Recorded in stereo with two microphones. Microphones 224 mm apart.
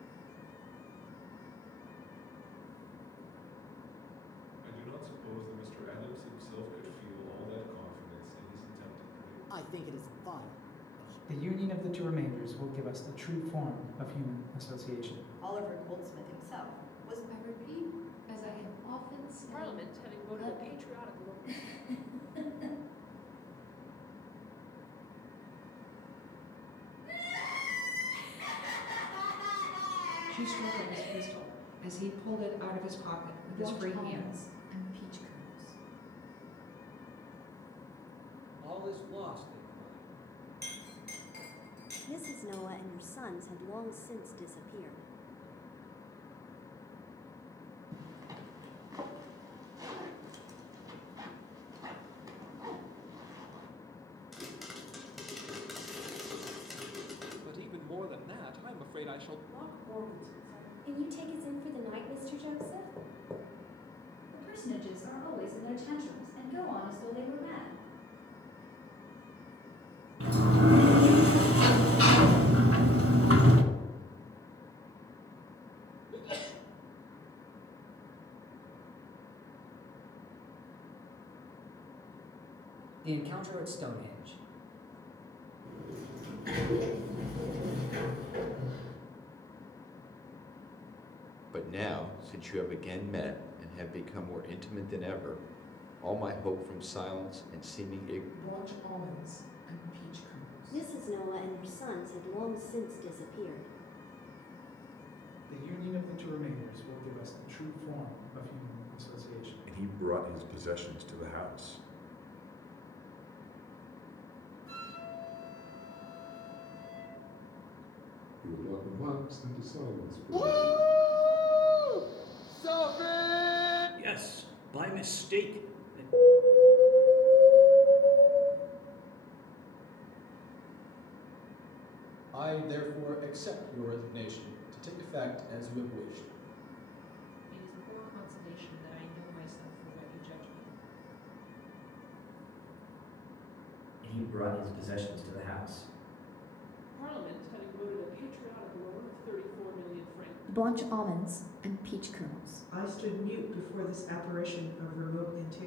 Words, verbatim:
I do not suppose that Mister Adams himself could feel all that confidence in his attempted prediction. I think it is vile. The union of the two remainders will give us the true form of human association. Oliver Goldsmith himself was, I repeat, as I have often said, Parliament having voted a patriotic vote. She struck his pistol as he pulled it out of his pocket with his free hands. And peach kernels. All is lost, they cried. Missus Noah and her sons had long since disappeared. But even more than that, I'm afraid I shall lock Morgan's. Can you take us in for the night, Mister Joseph? The personages are always in their tantrums and go on as though they were mad. The encounter at Stonehenge. But now, since you have again met and have become more intimate than ever, all my hope from silence and seeming ignorance. Watch almonds and peach kernels. Missus Noah and her sons had long since disappeared. The union of the two remainders will give us the true form of human association. And he brought his possessions to the house. You will not relax into silence. Sophie! Yes, by mistake. I therefore accept your resignation to take effect as you have wished. It is poor consolation that I know myself for what you judge me. And he brought his possessions to the house. Parliament having voted a patriotic loan of thirty-four million francs. Blanche almonds and peach kernels. I stood mute before this apparition of remote antiquity.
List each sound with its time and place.
4.6 s a man speaking: 65° right (ahead or behind), 4.5 m
9.5 s a man speaking: 15° left (ahead or behind), 0.7 m
11.3 s a man speaking: centre (ahead or behind), 3 m
15.4 s a woman speaking: centre (ahead or behind), 3 m
17.3 s a woman speaking: 40° left (ahead or behind), 3.5 m
19.5 s a woman speaking: centre (ahead or behind), 1.6 m
21.4 s a giggle: 55° left (ahead or behind), 5 m
27.0 s crying: 45° left (ahead or behind), 5 m
30.3 s a woman speaking: 75° right (ahead or behind), 4 m
33.5 s a woman speaking: 75° right (ahead or behind), 3.5 m
38.6 s a man speaking: 25° right (ahead or behind), 2 m
40.6 s a clink: 45° right (ahead or behind), 2.5 m
42.1 s a woman speaking: 10° left (ahead or behind), 0.7 m
47.9 s a zipper: 15° right (ahead or behind), 1.5 m
54.3 s a pop: centre (ahead or behind), 1.9 m
57.5 s a man speaking: 20° right (ahead or behind), 0.7 m
59.5 s a woman speaking: 10° left (ahead or behind), 2.5 m
60.9 s a woman speaking: 25° right (ahead or behind), 2.5 m
62.6 s knocking: 10° right (ahead or behind), 1.2 m
64.3 s a woman speaking: 65° left (ahead or behind), 3.5 m
70.2 s a sliding door: 75° right (ahead or behind), 0.9 m
76.1 s a sneeze: 20° left (ahead or behind), 1.9 m
83.0 s a man speaking: 25° right (ahead or behind), 2 m
85.7 s a sliding door: 45° right (ahead or behind), 2.5 m
91.5 s a man speaking: centre (ahead or behind), 1.1 m
98.3 s a woman speaking: 70° left (ahead or behind), 4 m
100.7 s a woman speaking: 30° left (ahead or behind), 1.0 m
105.5 s a man speaking: 75° left (ahead or behind), 4 m
109.7 s a man speaking: 55° right (ahead or behind), 1.1 m
114.7 s a flute: 70° right (ahead or behind), 4.5 m
118.4 s a man speaking: 35° right (ahead or behind), 1.5 m
120.3 s a shout: 15° left (ahead or behind), 0.7 m
124.0 s a man speaking: 40° right (ahead or behind), 1.1 m
126.1 s an alarm: 45° left (ahead or behind), 2.5 m
132.3 s a man speaking: 15° right (ahead or behind), 2 m
137.5 s a woman speaking: 70° left (ahead or behind), 3 m
144.0 s a man speaking: 70° left (ahead or behind), 5 m
147.0 s a woman speaking: 35° left (ahead or behind), 1.3 m
150.5 s a woman speaking: 10° right (ahead or behind), 0.7 m
152.7 s a woman speaking: 65° left (ahead or behind), 3 m